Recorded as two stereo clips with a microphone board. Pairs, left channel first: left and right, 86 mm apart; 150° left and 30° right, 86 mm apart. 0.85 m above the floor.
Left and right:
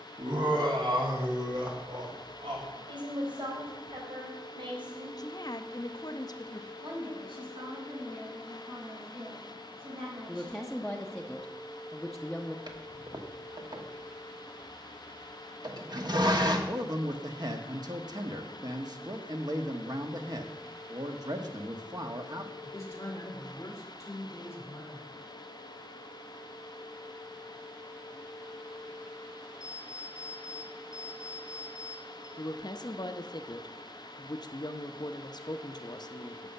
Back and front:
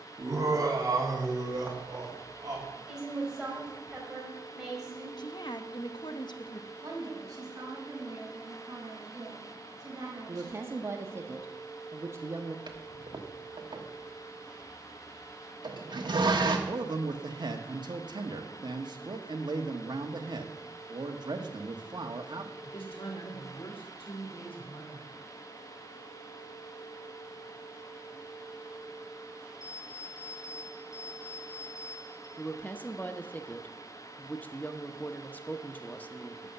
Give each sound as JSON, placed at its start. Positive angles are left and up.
{"t": 0.2, "sound": "laughter", "azimuth_deg": -70, "distance_m": 1.9}
{"t": 2.9, "sound": "a woman speaking", "azimuth_deg": -110, "distance_m": 4.5}
{"t": 5.2, "sound": "a woman speaking", "azimuth_deg": 125, "distance_m": 0.9}
{"t": 6.8, "sound": "a woman speaking", "azimuth_deg": -80, "distance_m": 5.0}
{"t": 10.3, "sound": "a woman speaking", "azimuth_deg": 5, "distance_m": 0.8}
{"t": 12.7, "sound": "a toilet flushing", "azimuth_deg": -55, "distance_m": 1.3}
{"t": 16.7, "sound": "a man speaking", "azimuth_deg": -55, "distance_m": 1.2}
{"t": 22.6, "sound": "a man speaking", "azimuth_deg": 145, "distance_m": 2.5}
{"t": 29.6, "sound": "an alarm clock", "azimuth_deg": -110, "distance_m": 3.0}
{"t": 32.4, "sound": "a woman speaking", "azimuth_deg": 85, "distance_m": 0.8}